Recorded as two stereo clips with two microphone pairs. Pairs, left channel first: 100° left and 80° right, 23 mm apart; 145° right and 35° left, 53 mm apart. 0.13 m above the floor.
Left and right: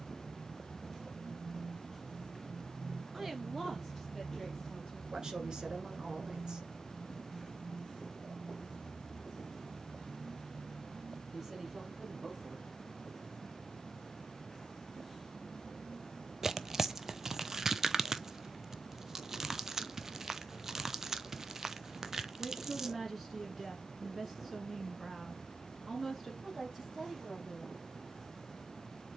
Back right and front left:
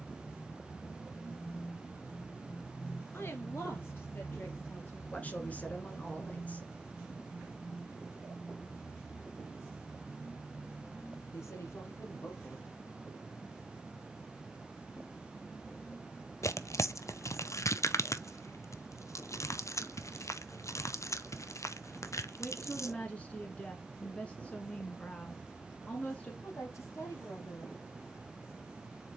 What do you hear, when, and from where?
3.1 s a woman speaking: 160° right, 1.8 m; by 5.0 s 175° left, 4 m
5.1 s a woman speaking: 115° right, 1.8 m
11.3 s a man speaking: 155° right, 3 m
16.4 s tearing paper: 160° right, 0.5 m
22.4 s a woman speaking: 170° right, 1.6 m
26.4 s a woman speaking: 165° right, 3.5 m